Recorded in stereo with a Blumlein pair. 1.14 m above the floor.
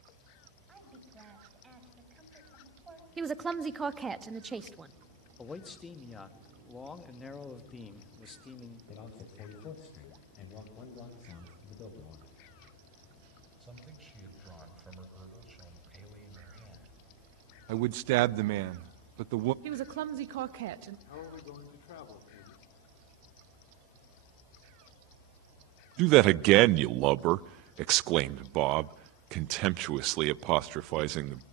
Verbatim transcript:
He was a clumsy coquette and a chaste one. A white steam yacht, long and narrow of beam, was steaming. Get off at forty-fourth Street and walk one block south of the Billboard. Something she had drawn from her girdle shone palely in her hand. I would stab the man, but the woman... He was a clumsy coquette and... How are we going to travel, baby? Do that again, you lubber, exclaimed Bob, contemptuously apostrophizing the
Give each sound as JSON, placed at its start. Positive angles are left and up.
{"t": 0.7, "sound": "a woman speaking", "azimuth_deg": -15, "distance_m": 7.0}
{"t": 3.2, "sound": "a woman speaking", "azimuth_deg": -15, "distance_m": 1.7}
{"t": 5.4, "sound": "a man speaking", "azimuth_deg": 15, "distance_m": 2.5}
{"t": 8.9, "sound": "a man speaking", "azimuth_deg": 35, "distance_m": 5.0}
{"t": 13.6, "sound": "a man speaking", "azimuth_deg": -10, "distance_m": 6.5}
{"t": 17.7, "sound": "a man speaking", "azimuth_deg": -50, "distance_m": 0.6}
{"t": 19.6, "sound": "a woman speaking", "azimuth_deg": -55, "distance_m": 0.9}
{"t": 21.1, "sound": "a man speaking", "azimuth_deg": 55, "distance_m": 3.5}
{"t": 26.0, "sound": "a man speaking", "azimuth_deg": -40, "distance_m": 0.6}